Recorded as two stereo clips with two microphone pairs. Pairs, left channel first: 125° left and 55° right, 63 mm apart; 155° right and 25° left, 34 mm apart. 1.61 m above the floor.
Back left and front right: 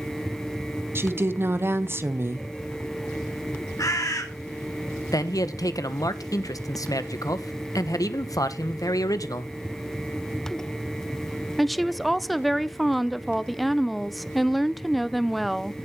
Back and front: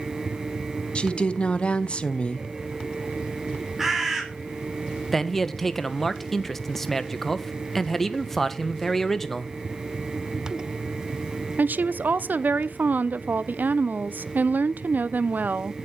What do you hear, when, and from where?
0.9 s a woman speaking: 100° right, 1.1 m
3.8 s a bird: 110° left, 3.5 m
5.1 s a man speaking: 125° left, 1.2 m
11.6 s a woman speaking: 35° left, 0.6 m